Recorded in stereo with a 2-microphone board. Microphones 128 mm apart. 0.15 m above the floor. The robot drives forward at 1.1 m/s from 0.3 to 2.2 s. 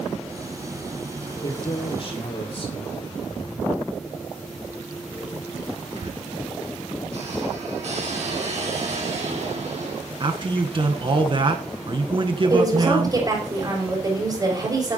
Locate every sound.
1.4 s a man speaking: 45° left (ahead or behind), 5.5 m; by 3.2 s 50° left (ahead or behind), 5 m
6.0 s a squeak: 60° right (ahead or behind), 3 m
10.2 s a man speaking: 40° right (ahead or behind), 1.5 m
12.5 s a woman speaking: 30° right (ahead or behind), 6.5 m